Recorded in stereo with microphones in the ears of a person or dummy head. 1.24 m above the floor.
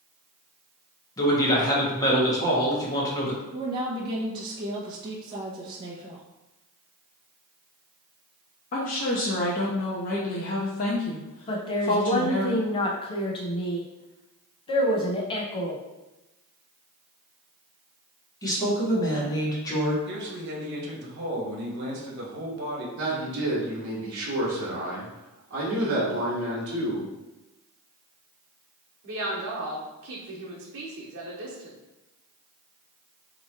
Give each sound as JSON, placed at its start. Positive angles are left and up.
{"t": 1.2, "sound": "a man speaking", "side_deg": 20, "distance_m": 1.4}
{"t": 3.5, "sound": "a woman speaking", "side_deg": -25, "distance_m": 0.7}
{"t": 8.7, "sound": "a woman speaking", "side_deg": 45, "distance_m": 0.7}
{"t": 11.5, "sound": "a woman speaking", "side_deg": 25, "distance_m": 0.8}
{"t": 18.4, "sound": "a woman speaking", "side_deg": 20, "distance_m": 1.6}
{"t": 20.1, "sound": "a man speaking", "side_deg": -60, "distance_m": 1.2}
{"t": 23.0, "sound": "a man speaking", "side_deg": -55, "distance_m": 1.1}
{"t": 29.0, "sound": "a woman speaking", "side_deg": -60, "distance_m": 1.0}